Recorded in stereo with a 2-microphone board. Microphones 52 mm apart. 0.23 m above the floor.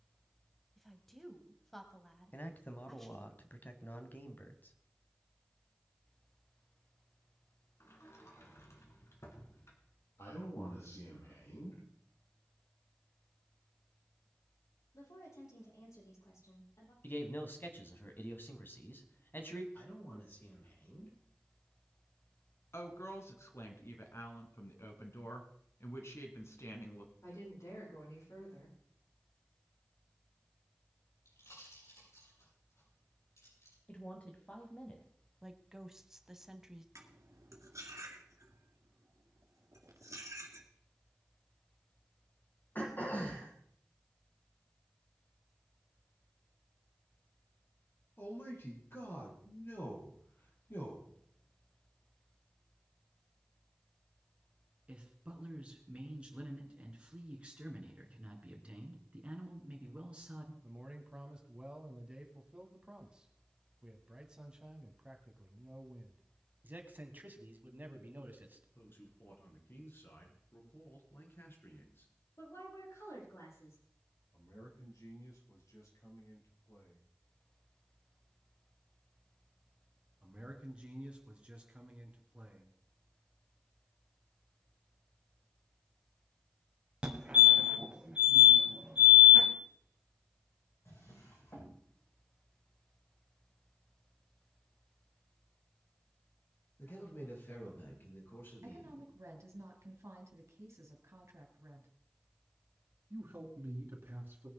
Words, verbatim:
If I do, thought the lad, Enact the I model shall law to protect non-game birds. I don't want to see him hanged. Before attempting to answer these questions, She gave no sketches of her idiosyncrasies, and she... I don't want to see him hanged. "Oh, girls," exclaimed Eva Allen from the open door, in which she had been standing look- I didn't dare go any further. It wanted five minutes. Like ghosts the sentries... Almighty God, no, no. If Butler's mange liniment and flea exterminator cannot be obtained, the animal may be well sodden. The morning promised well, and the day fulfilled the promise. We had bright sunshine and practically no wind. His eccentricities would never be noticed. Those who fought on the king's side were appalled like castrations. But why wear colored glasses? American genius was just coming into play. American genius was just coming into play. The Count made a faro bank in the course of the... Economic rent is not confined to the cases of contract rent. You helped me to pass the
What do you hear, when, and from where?
0.8 s a woman speaking: centre (ahead or behind), 1.6 m; by 3.3 s 5° left (ahead or behind), 2 m
2.3 s a man speaking: 35° left (ahead or behind), 1.4 m
7.8 s a sliding door: 55° left (ahead or behind), 2 m
10.2 s a man speaking: 80° left, 7 m
14.9 s a woman speaking: 80° left, 7 m
17.0 s a man speaking: 40° left (ahead or behind), 1.8 m
19.7 s a man speaking: 40° left (ahead or behind), 6 m
22.7 s a woman speaking: 55° left (ahead or behind), 2 m
27.2 s a woman speaking: 70° left (ahead or behind), 9.5 m
31.2 s a pop: 60° left (ahead or behind), 7.5 m
33.9 s a woman speaking: 25° left (ahead or behind), 1.3 m
35.4 s a woman speaking: 5° right (ahead or behind), 1.1 m
37.0 s cutlery clinking: 65° right (ahead or behind), 2 m
42.8 s throat clearing: 35° left (ahead or behind), 3.5 m
48.2 s a man speaking: 45° left (ahead or behind), 5 m
54.9 s a man speaking: 20° right (ahead or behind), 3 m
60.6 s a man speaking: 15° right (ahead or behind), 1.8 m
66.6 s a man speaking: 35° right (ahead or behind), 1.9 m
68.8 s a man speaking: 45° left (ahead or behind), 3.5 m
72.4 s a woman speaking: 65° left (ahead or behind), 8 m
74.3 s a man speaking: 75° left (ahead or behind), 4 m
80.2 s a man speaking: 20° right (ahead or behind), 3 m
87.0 s a fire alarm: 15° right (ahead or behind), 1.9 m
90.8 s a drawer: 65° left (ahead or behind), 7 m
96.8 s a man speaking: 40° left (ahead or behind), 4.5 m
98.6 s a woman speaking: 55° right (ahead or behind), 2.5 m
103.1 s a man speaking: 40° right (ahead or behind), 2.5 m